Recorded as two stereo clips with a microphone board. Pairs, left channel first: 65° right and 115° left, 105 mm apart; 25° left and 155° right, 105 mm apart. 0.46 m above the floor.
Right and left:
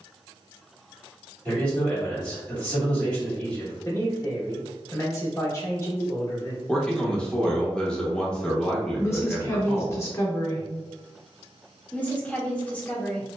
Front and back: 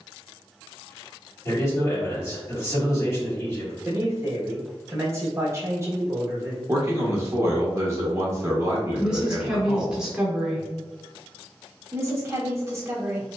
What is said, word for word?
There is no evidence that the civilization in Egypt. The new theory commences by changing the order of events. Working on the soil that is at once their livelihood missus and their Kevy's home. discovery. missus Kevy's discovery.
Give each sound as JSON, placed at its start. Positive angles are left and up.
{"t": 1.4, "sound": "a man speaking", "azimuth_deg": -5, "distance_m": 1.5}
{"t": 3.9, "sound": "a man speaking", "azimuth_deg": -110, "distance_m": 0.9}
{"t": 6.7, "sound": "a man speaking", "azimuth_deg": -140, "distance_m": 0.7}
{"t": 9.0, "sound": "a woman speaking", "azimuth_deg": -85, "distance_m": 0.7}
{"t": 11.9, "sound": "a woman speaking", "azimuth_deg": -130, "distance_m": 0.8}